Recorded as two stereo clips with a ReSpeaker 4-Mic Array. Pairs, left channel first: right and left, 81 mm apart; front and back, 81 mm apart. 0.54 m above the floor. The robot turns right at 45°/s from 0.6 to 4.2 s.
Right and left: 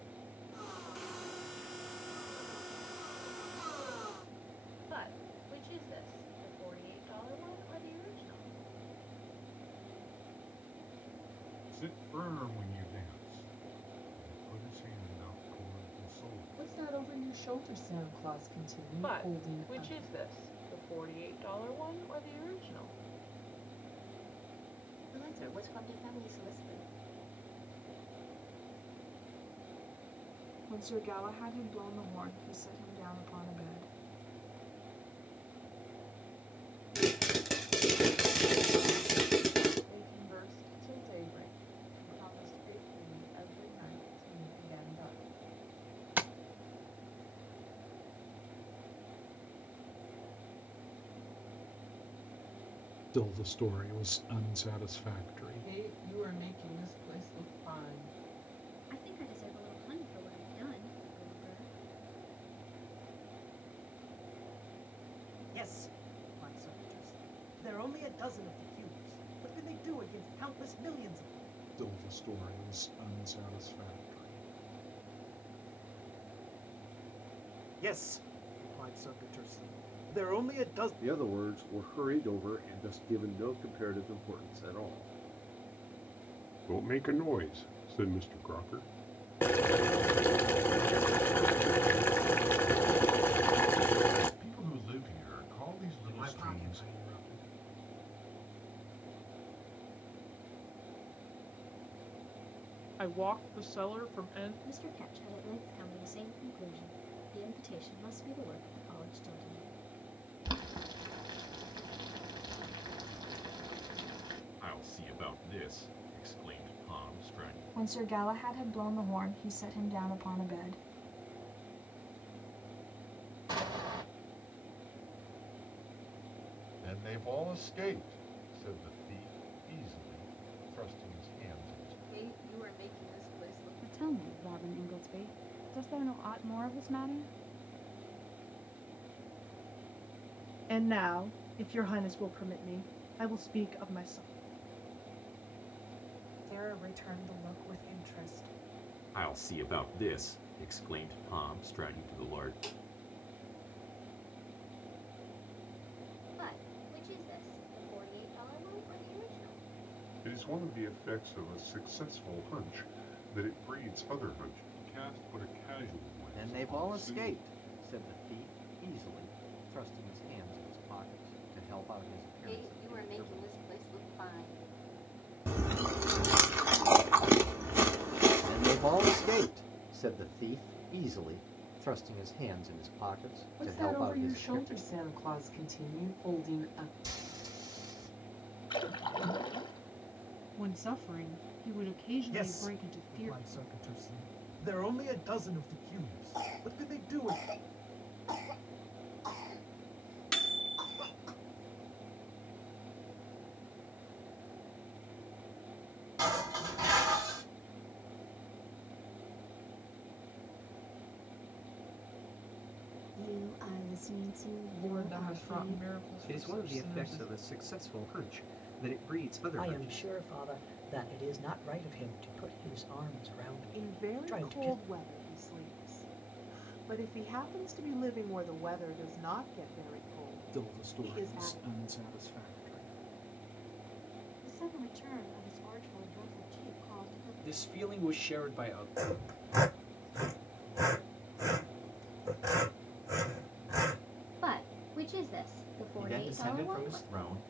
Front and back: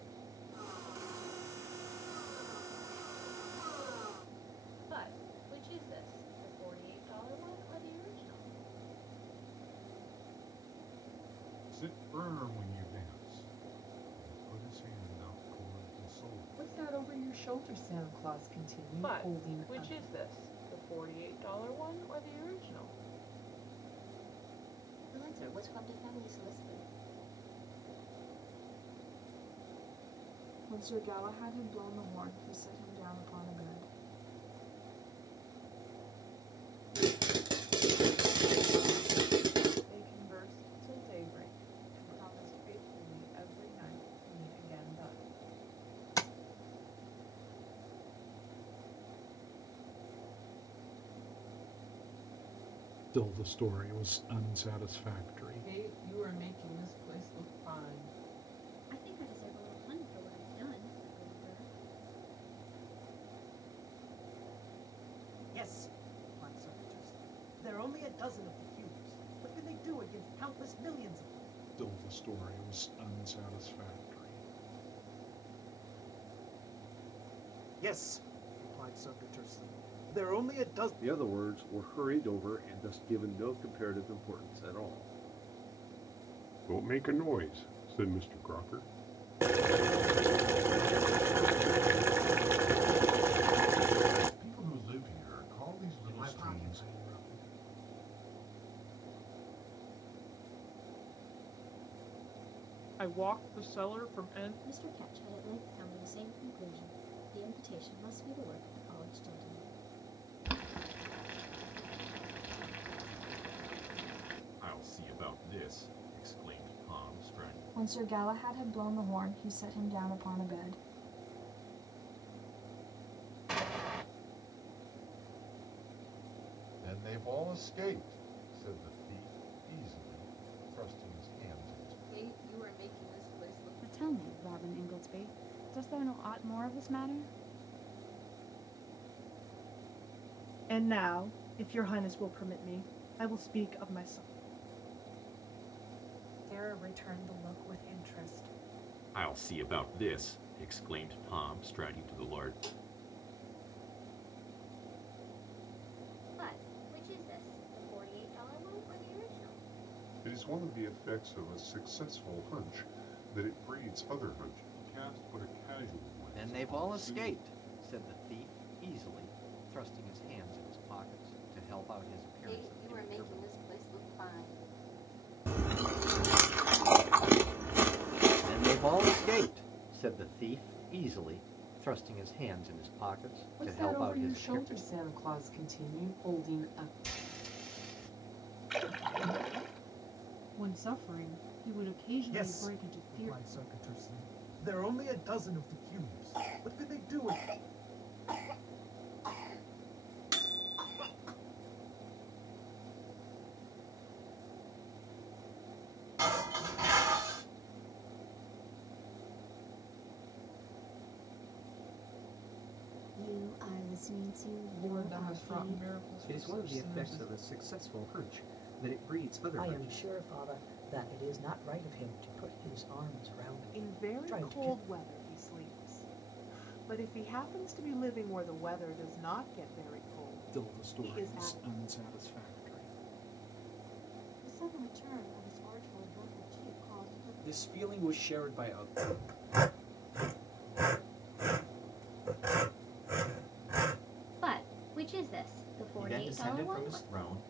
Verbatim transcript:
But, which is this? The forty-eight dollar one or the original? Sit firm when you dance. Put his hand out toward the soul. What's that over your shoulder, Santa Claus continued, but, holding which up. Is this? The forty-eight dollar one or the original? Well, answer. What's from the family solicitor? When Sir Galahad had blown the horn, he set him down upon a bed. They conversed till daybreak, and promised faithfully every night to meet again thus. Still the story was unsatisfactory. Kate, you are making this place look fine. I think I deserve a little honey for what I've done, said the little bird. Yes, replied Servetus. There are only a dozen of the cubes. What can they do against countless millions of them? Still the story was unsatisfactory. Yes, replied Servetus. There are only a dozen. The other words were hurried over and thus given no comparative importance at all. Don't make a noise, said Mister Crocker. People who live here call these little streams. I interrupted. I walked the cellar from end. Mister Ketch had at length come to the same conclusion. The invitation must be the work of the college gentleman. I'll see about this, exclaimed Tom, striding. When Sir Galahad had blown the horn, he set him down upon a bed. Then they've all escaped, said the thief, easily, thrusting his hands in his... Kate, you are making this place look... But tell me, Robin Ingoldsby, dost thou know aught more of this matter? And now, if your highness will permit me, I will speak of my son. Sarah returned the look with interest. I'll see about this, exclaimed Tom, striding to the large. But, which is this, the forty-eight dollar one or the original? It is one of the effects of a successful hunch that it breeds other hunches. He cast but a casual glance. Then they've all escaped, said the thief, easily, thrusting his hands in his pockets to help out his appearance Kate, of you are making this place look fine. Then they've all escaped, said the thief, easily, thrusting his hands in his pockets What's to help out his appearance. What's that over your shoulder, Santa Claus continued, holding up. When suffering, he would occasionally yes, break into fear. Replied Servetus. There are only a dozen of the cubes. What could they do with... You are listening to Lord thou hast wrought miracles. It is one of the effects of a successful hunch that it breeds other I hunches. am sure, Father, that it is not right of him to put his arms around me. In very cold weather he sleeps. But if he happens to be living where the weather does not get very cold, still the story is unsatisfactory. The sudden return of his artful and dreadful chief caused her... This feeling was shared by others. But, which is this? The forty-eight dollar one? He then descended from his throne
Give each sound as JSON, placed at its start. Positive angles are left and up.
{"t": 4.9, "sound": "a woman speaking", "azimuth_deg": 145, "distance_m": 5.5}
{"t": 11.7, "sound": "a man speaking", "azimuth_deg": 145, "distance_m": 4.0}
{"t": 16.6, "sound": "a woman speaking", "azimuth_deg": 110, "distance_m": 2.5}
{"t": 19.0, "sound": "a woman speaking", "azimuth_deg": -20, "distance_m": 1.5}
{"t": 25.1, "sound": "a woman speaking", "azimuth_deg": 150, "distance_m": 3.0}
{"t": 30.7, "sound": "a woman speaking", "azimuth_deg": 160, "distance_m": 4.5}
{"t": 37.0, "sound": "a pop", "azimuth_deg": 180, "distance_m": 2.5}
{"t": 39.9, "sound": "a woman speaking", "azimuth_deg": 130, "distance_m": 2.5}
{"t": 46.2, "sound": "tapping", "azimuth_deg": 30, "distance_m": 0.5}
{"t": 53.1, "sound": "a man speaking", "azimuth_deg": -150, "distance_m": 0.7}
{"t": 55.6, "sound": "a woman speaking", "azimuth_deg": 130, "distance_m": 3.5}
{"t": 58.9, "sound": "a woman speaking", "azimuth_deg": 165, "distance_m": 5.0}
{"t": 65.5, "sound": "a man speaking", "azimuth_deg": 135, "distance_m": 2.5}
{"t": 71.8, "sound": "a man speaking", "azimuth_deg": 80, "distance_m": 1.4}
{"t": 77.8, "sound": "a man speaking", "azimuth_deg": 145, "distance_m": 1.3}
{"t": 81.0, "sound": "a man speaking", "azimuth_deg": 125, "distance_m": 0.9}
{"t": 86.7, "sound": "a man speaking", "azimuth_deg": -35, "distance_m": 0.6}
{"t": 89.4, "sound": "boiling", "azimuth_deg": -140, "distance_m": 0.6}
{"t": 94.4, "sound": "a man speaking", "azimuth_deg": 165, "distance_m": 2.5}
{"t": 96.1, "sound": "a man speaking", "azimuth_deg": 150, "distance_m": 5.5}
{"t": 103.0, "sound": "a woman speaking", "azimuth_deg": 30, "distance_m": 0.6}
{"t": 104.7, "sound": "a woman speaking", "azimuth_deg": 160, "distance_m": 5.0}
{"t": 110.5, "sound": "boiling", "azimuth_deg": 110, "distance_m": 1.3}
{"t": 114.6, "sound": "a man speaking", "azimuth_deg": 165, "distance_m": 3.0}
{"t": 117.8, "sound": "a woman speaking", "azimuth_deg": 165, "distance_m": 3.0}
{"t": 123.5, "sound": "an explosion", "azimuth_deg": 95, "distance_m": 1.7}
{"t": 126.8, "sound": "a man speaking", "azimuth_deg": 165, "distance_m": 1.9}
{"t": 132.1, "sound": "a woman speaking", "azimuth_deg": 140, "distance_m": 4.5}
{"t": 133.8, "sound": "a woman speaking", "azimuth_deg": 75, "distance_m": 0.6}
{"t": 140.7, "sound": "a woman speaking", "azimuth_deg": 40, "distance_m": 0.9}
{"t": 146.5, "sound": "a woman speaking", "azimuth_deg": 130, "distance_m": 3.0}
{"t": 149.1, "sound": "a man speaking", "azimuth_deg": -70, "distance_m": 1.0}
{"t": 152.6, "sound": "a snare drum", "azimuth_deg": 165, "distance_m": 3.0}
{"t": 156.4, "sound": "a woman speaking", "azimuth_deg": 125, "distance_m": 3.0}
{"t": 160.2, "sound": "a man speaking", "azimuth_deg": 150, "distance_m": 2.5}
{"t": 164.8, "sound": "a man speaking", "azimuth_deg": 155, "distance_m": 5.0}
{"t": 166.3, "sound": "a man speaking", "azimuth_deg": 85, "distance_m": 0.8}
{"t": 172.4, "sound": "a woman speaking", "azimuth_deg": -25, "distance_m": 2.0}
{"t": 175.5, "sound": "chewing", "azimuth_deg": 135, "distance_m": 0.9}
{"t": 178.5, "sound": "a man speaking", "azimuth_deg": 115, "distance_m": 1.1}
{"t": 183.6, "sound": "a woman speaking", "azimuth_deg": 145, "distance_m": 3.5}
{"t": 187.0, "sound": "frying", "azimuth_deg": 80, "distance_m": 1.7}
{"t": 188.7, "sound": "a splash", "azimuth_deg": -90, "distance_m": 0.6}
{"t": 190.6, "sound": "a woman speaking", "azimuth_deg": 165, "distance_m": 5.0}
{"t": 192.3, "sound": "a man speaking", "azimuth_deg": 135, "distance_m": 4.0}
{"t": 196.3, "sound": "a cough", "azimuth_deg": 120, "distance_m": 1.9}
{"t": 200.3, "sound": "a microwave", "azimuth_deg": -170, "distance_m": 0.6}
{"t": 206.2, "sound": "dishes clattering", "azimuth_deg": 130, "distance_m": 3.0}
{"t": 213.2, "sound": "a woman speaking", "azimuth_deg": 135, "distance_m": 3.0}
{"t": 214.8, "sound": "a woman speaking", "azimuth_deg": 150, "distance_m": 4.5}
{"t": 216.3, "sound": "a man speaking", "azimuth_deg": 165, "distance_m": 4.0}
{"t": 219.6, "sound": "a man speaking", "azimuth_deg": 170, "distance_m": 1.5}
{"t": 223.7, "sound": "a woman speaking", "azimuth_deg": 45, "distance_m": 1.3}
{"t": 230.5, "sound": "a man speaking", "azimuth_deg": 45, "distance_m": 1.2}
{"t": 234.4, "sound": "a woman speaking", "azimuth_deg": 170, "distance_m": 2.5}
{"t": 237.4, "sound": "a man speaking", "azimuth_deg": 170, "distance_m": 1.9}
{"t": 239.0, "sound": "sawing", "azimuth_deg": 130, "distance_m": 3.0}
{"t": 244.4, "sound": "a woman speaking", "azimuth_deg": 95, "distance_m": 1.2}
{"t": 246.0, "sound": "a man speaking", "azimuth_deg": 30, "distance_m": 2.5}